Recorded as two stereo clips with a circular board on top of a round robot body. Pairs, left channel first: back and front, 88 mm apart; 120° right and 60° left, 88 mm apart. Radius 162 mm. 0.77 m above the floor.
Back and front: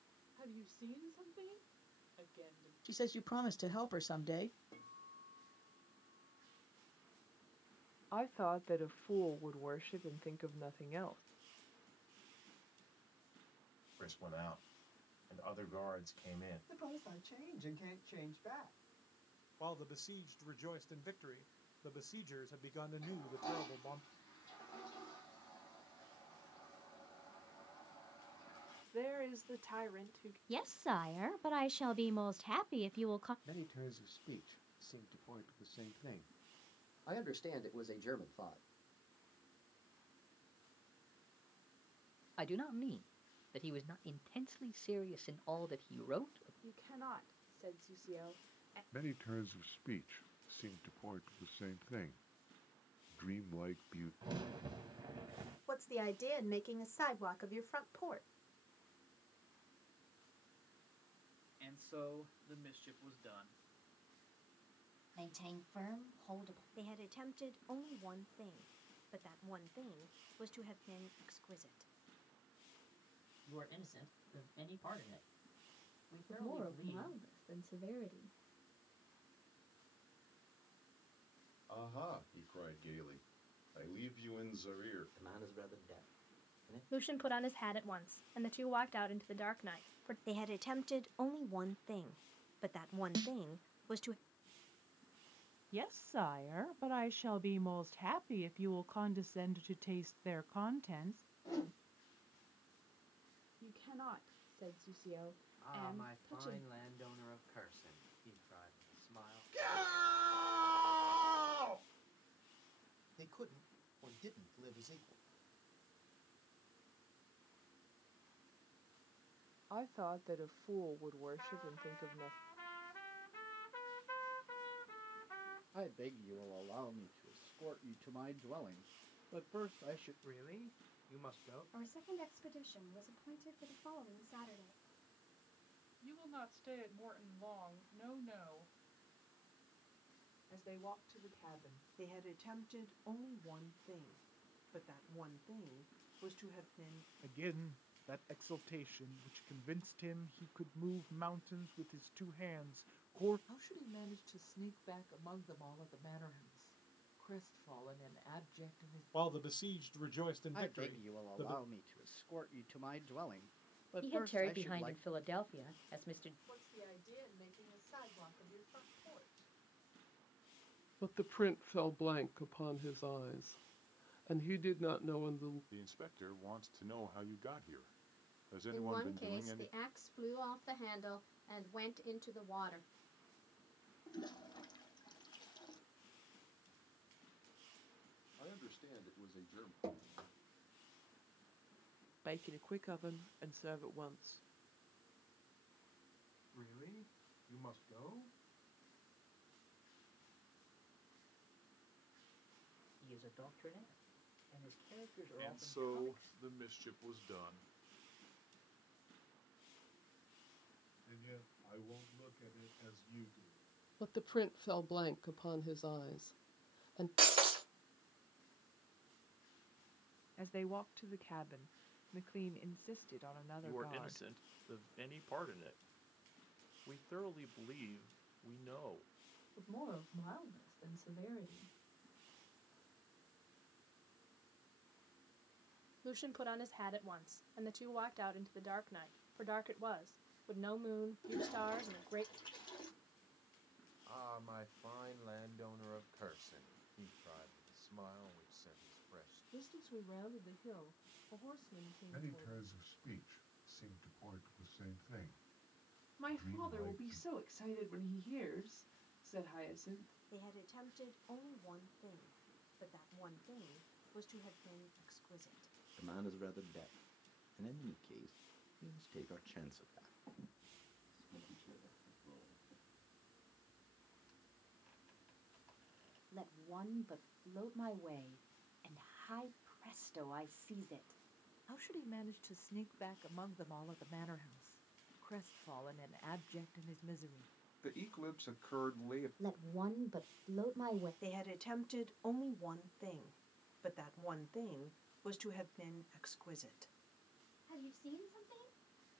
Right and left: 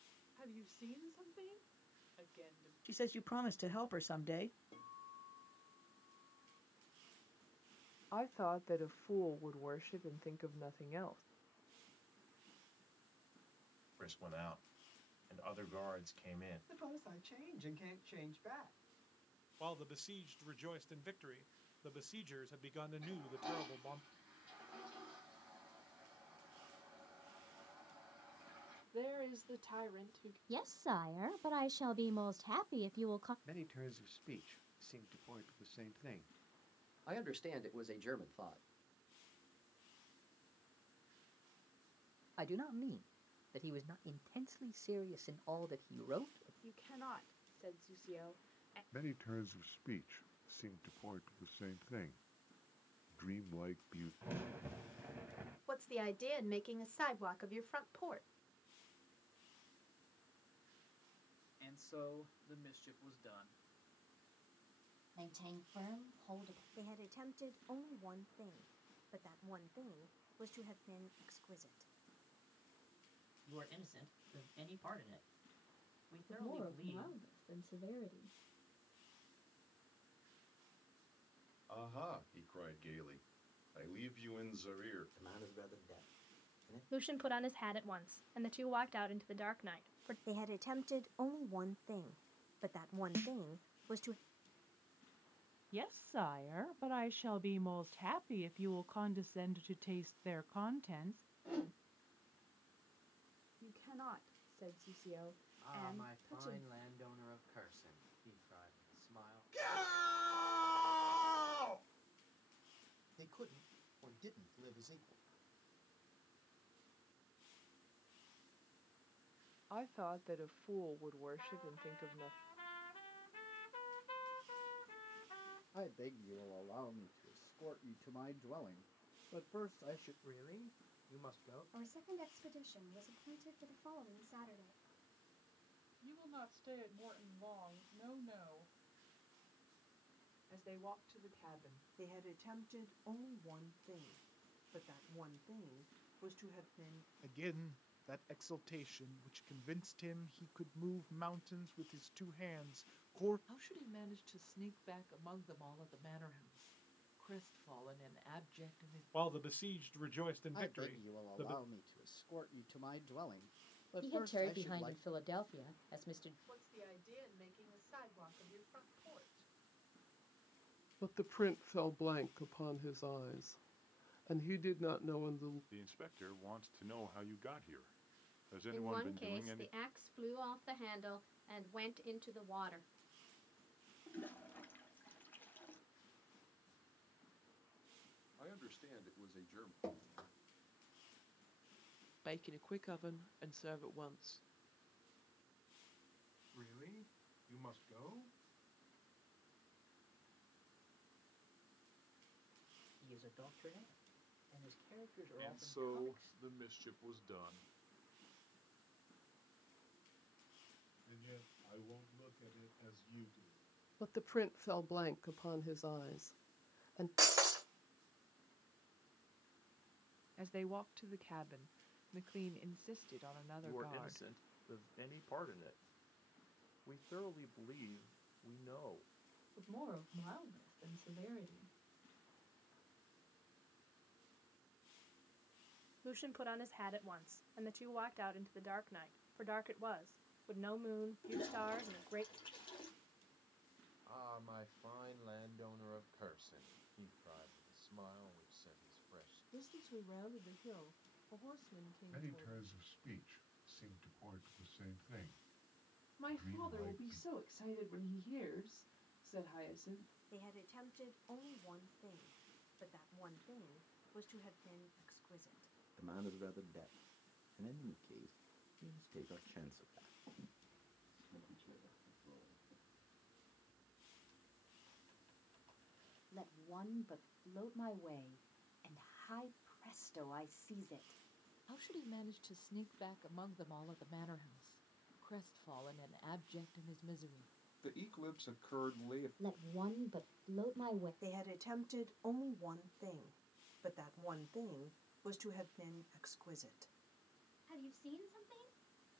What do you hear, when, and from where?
0.4 s a woman speaking: 25° right, 1.0 m
2.9 s a man speaking: 175° right, 0.7 m
4.7 s a guitar: 125° right, 1.5 m
8.1 s a woman speaking: 135° right, 0.6 m
14.0 s a man speaking: 145° left, 2 m
16.7 s a woman speaking: 140° left, 2.5 m
19.6 s a man speaking: 145° left, 0.7 m
23.0 s a toilet flushing: 135° left, 0.7 m
28.9 s a woman speaking: 65° left, 1.2 m
30.5 s a woman speaking: 80° left, 0.5 m
33.5 s a man speaking: 160° left, 0.7 m
37.1 s a man speaking: 140° left, 1.1 m
42.4 s a man speaking: 105° left, 0.6 m
46.6 s a woman speaking: 45° right, 1.3 m
48.9 s a man speaking: 145° right, 0.5 m
54.2 s a crack: 5° right, 1.1 m
55.7 s a woman speaking: 170° left, 1.1 m
61.6 s a man speaking: 70° right, 1.3 m
65.2 s a woman speaking: 90° left, 2.5 m
66.8 s a woman speaking: 70° left, 0.8 m
73.5 s a man speaking: 140° left, 2.5 m
76.3 s a woman speaking: 100° right, 1.1 m
81.7 s a man speaking: 155° left, 1.7 m
85.2 s a man speaking: 65° right, 1.8 m
86.9 s a woman speaking: 125° left, 0.8 m
90.3 s a woman speaking: 85° left, 0.5 m
93.2 s a snare drum: straight ahead, 0.5 m
95.7 s a woman speaking: 20° left, 0.6 m
101.5 s a whoosh: 130° left, 2.5 m
103.6 s a woman speaking: 10° left, 0.8 m
105.6 s a man speaking: 110° left, 2 m
109.5 s a scream: 65° right, 1.9 m
113.2 s a man speaking: 30° left, 1.1 m
119.7 s a woman speaking: 15° right, 0.6 m
121.4 s a trumpet: 120° right, 1.7 m
125.7 s a man speaking: 70° right, 0.6 m
130.2 s a man speaking: 105° right, 1.2 m
131.7 s a woman speaking: 115° left, 2 m
136.0 s a woman speaking: 85° left, 2.0 m
140.5 s a woman speaking: 135° left, 2.5 m
142.0 s a woman speaking: 55° left, 1.0 m
147.2 s a man speaking: 20° right, 0.5 m
153.5 s a woman speaking: 155° left, 1.3 m
159.1 s a man speaking: 170° left, 0.8 m
160.5 s a man speaking: 105° right, 0.6 m
164.0 s a woman speaking: 115° right, 0.9 m
166.5 s a woman speaking: 135° left, 2.5 m
171.0 s a woman speaking: 140° right, 0.7 m
175.7 s a man speaking: 10° right, 0.8 m
178.7 s a woman speaking: 135° left, 1.4 m
184.1 s a toilet flushing: 175° left, 0.8 m
188.4 s a man speaking: 155° left, 1.2 m
189.8 s dripping: 45° right, 0.5 m
192.2 s a woman speaking: 45° right, 0.6 m
196.5 s a man speaking: 145° left, 2.5 m
203.0 s a man speaking: 120° left, 2 m
205.4 s a man speaking: 30° left, 0.8 m
211.1 s a man speaking: 135° right, 1.8 m
214.0 s a woman speaking: 175° right, 0.6 m
217.2 s breaking glass: 5° left, 0.7 m
220.4 s a woman speaking: 125° left, 0.6 m
223.6 s a man speaking: 95° right, 0.8 m
229.6 s a woman speaking: 130° left, 2.5 m
236.0 s a woman speaking: 5° left, 0.9 m
241.2 s a toilet flushing: 145° right, 1.4 m
244.1 s a man speaking: 40° left, 1.0 m
249.5 s a woman speaking: 155° right, 1.0 m
252.1 s a man speaking: 135° left, 2.5 m
256.2 s a woman speaking: 105° right, 1.8 m
260.3 s a woman speaking: straight behind, 1.3 m
266.0 s a man speaking: 95° left, 0.9 m
270.3 s a squeak: 80° left, 1.9 m
276.3 s a woman speaking: 65° right, 1.4 m
281.7 s a woman speaking: 125° right, 0.7 m
287.8 s a man speaking: 115° right, 1.6 m
289.4 s a woman speaking: 45° left, 0.9 m
291.2 s a woman speaking: 105° left, 1.3 m
297.7 s a woman speaking: 150° left, 2 m